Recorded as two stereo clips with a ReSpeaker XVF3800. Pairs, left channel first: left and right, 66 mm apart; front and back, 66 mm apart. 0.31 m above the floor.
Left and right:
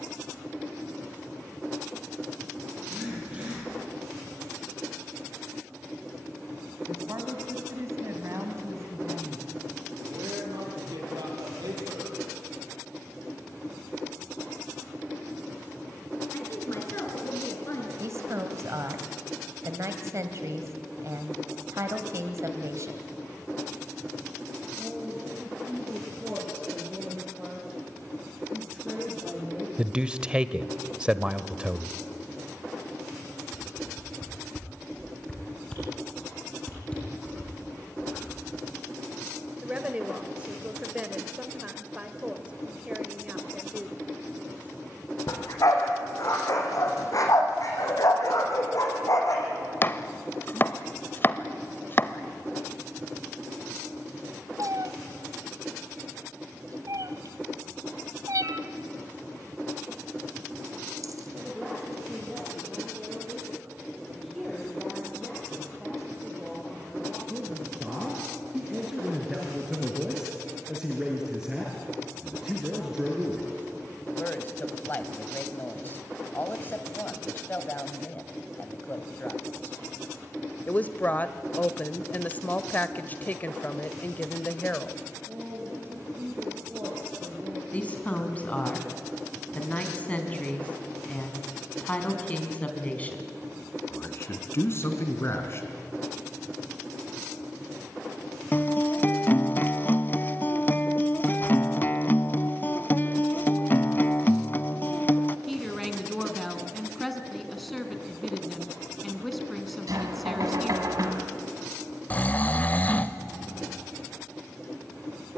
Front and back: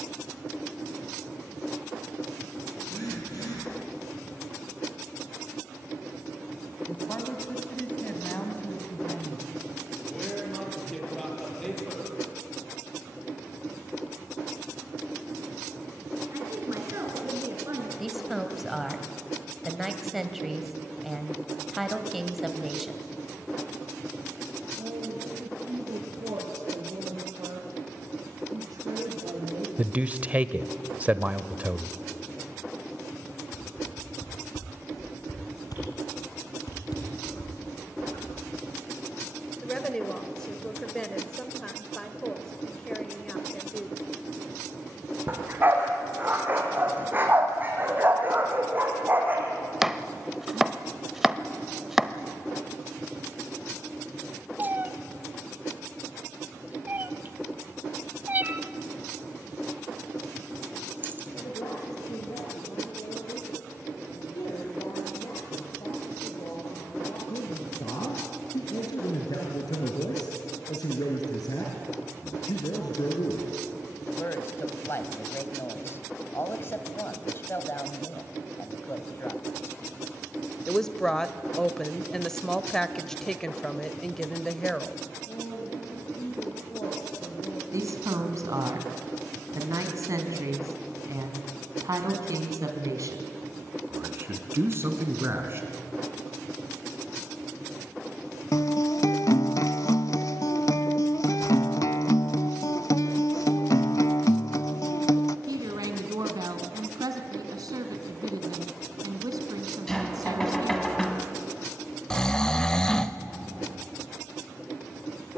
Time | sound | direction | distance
2.8 | a phone buzzing | 20° right | 8 m
6.9 | a man speaking | 55° right | 3 m
10.0 | a man speaking | 85° right | 8.5 m
16.3 | a woman speaking | 135° left | 4 m
18.0 | a woman speaking | 90° right | 2 m
24.8 | a woman speaking | 170° right | 6.5 m
29.8 | a man speaking | 145° right | 0.9 m
33.5 | a whoosh | 15° left | 3.5 m
39.6 | a woman speaking | 60° right | 1.4 m
45.3 | a dog barking | 120° left | 4 m
49.8 | chopping | 100° left | 0.9 m
54.6 | a cat meowing | 120° right | 0.9 m
61.4 | a woman speaking | 5° right | 7.5 m
67.3 | a man speaking | 10° right | 4 m
74.1 | a man speaking | 40° left | 1.9 m
80.7 | a woman speaking | 75° left | 0.9 m
85.3 | a woman speaking | 35° right | 8 m
87.7 | a woman speaking | 155° left | 3.5 m
93.9 | a man speaking | 135° left | 3 m
98.5 | a guitar | 30° left | 0.5 m
105.5 | a woman speaking | 175° left | 2.5 m
109.9 | knocking | 80° right | 2.5 m
112.1 | snoring | 65° left | 0.8 m